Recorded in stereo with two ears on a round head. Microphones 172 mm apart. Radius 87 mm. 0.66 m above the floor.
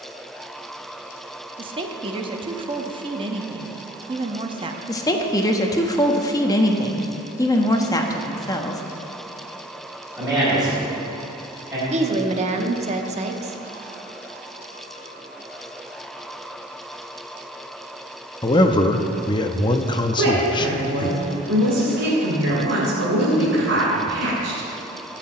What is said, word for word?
The snake feeders are too full to feed anything, even more sap. The snake feeders are too full to feed anything, even more sap to themselves. Easily, madame, said Sykes. However, we had one Quick, consolation. Gentlemen. We must escape from here at once, or we will be caught and hatched.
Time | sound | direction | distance
1.6 | a woman speaking | 25° right (ahead or behind) | 0.8 m
4.9 | a woman speaking | 20° left (ahead or behind) | 0.8 m
10.2 | a man speaking | 5° right (ahead or behind) | 4 m
11.9 | a woman speaking | 35° right (ahead or behind) | 1.0 m
18.4 | a man speaking | 25° left (ahead or behind) | 0.6 m
20.1 | a woman speaking | 75° right (ahead or behind) | 2.5 m